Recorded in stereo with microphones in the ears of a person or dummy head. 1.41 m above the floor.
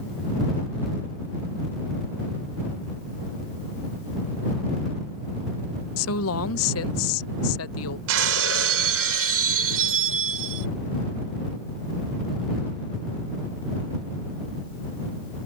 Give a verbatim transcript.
So long since, said the old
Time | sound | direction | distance
6.0 | a woman speaking | 80° left | ?
8.1 | breaking glass | 75° right (ahead or behind) | ?